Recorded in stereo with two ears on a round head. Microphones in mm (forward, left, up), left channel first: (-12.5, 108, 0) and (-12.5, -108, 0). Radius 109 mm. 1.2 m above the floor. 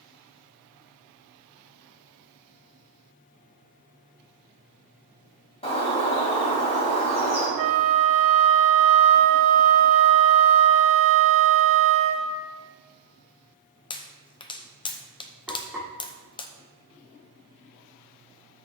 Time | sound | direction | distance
5.6 | a bird | 25° left (ahead or behind) | 2.0 m
7.6 | a flute | 60° right (ahead or behind) | 0.6 m
13.9 | a pop | 20° left (ahead or behind) | 0.5 m
15.5 | frying | 5° right (ahead or behind) | 2.5 m